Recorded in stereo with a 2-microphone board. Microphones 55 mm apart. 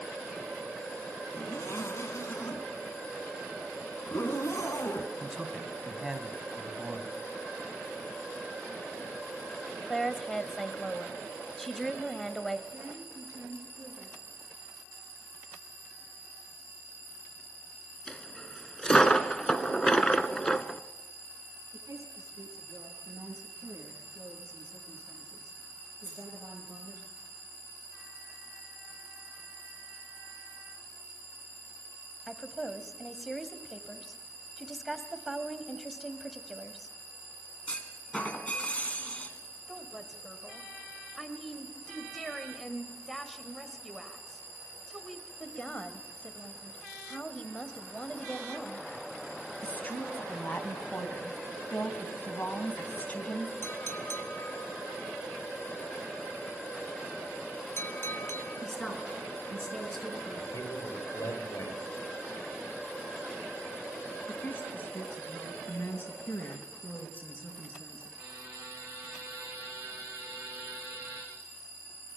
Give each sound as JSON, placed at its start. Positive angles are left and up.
{"t": 1.3, "sound": "a zipper", "side_deg": 65, "distance_m": 3.0}
{"t": 5.2, "sound": "a man speaking", "side_deg": -10, "distance_m": 2.0}
{"t": 9.9, "sound": "a woman speaking", "side_deg": 5, "distance_m": 1.1}
{"t": 12.7, "sound": "a woman speaking", "side_deg": -40, "distance_m": 4.5}
{"t": 18.1, "sound": "a dropped coin", "side_deg": 15, "distance_m": 0.9}
{"t": 21.7, "sound": "a woman speaking", "side_deg": -70, "distance_m": 8.0}
{"t": 26.1, "sound": "a dropped coin", "side_deg": -45, "distance_m": 5.5}
{"t": 32.3, "sound": "a woman speaking", "side_deg": 0, "distance_m": 1.5}
{"t": 37.7, "sound": "a clunk", "side_deg": 25, "distance_m": 2.5}
{"t": 39.7, "sound": "a woman speaking", "side_deg": 10, "distance_m": 1.5}
{"t": 45.4, "sound": "a woman speaking", "side_deg": 25, "distance_m": 1.6}
{"t": 49.6, "sound": "a woman speaking", "side_deg": 30, "distance_m": 2.5}
{"t": 53.6, "sound": "a clink", "side_deg": 50, "distance_m": 0.9}
{"t": 58.6, "sound": "a woman speaking", "side_deg": 10, "distance_m": 4.0}
{"t": 60.4, "sound": "a man speaking", "side_deg": 75, "distance_m": 6.5}
{"t": 64.3, "sound": "a woman speaking", "side_deg": 45, "distance_m": 3.5}
{"t": 68.2, "sound": "a buzzer", "side_deg": -50, "distance_m": 7.0}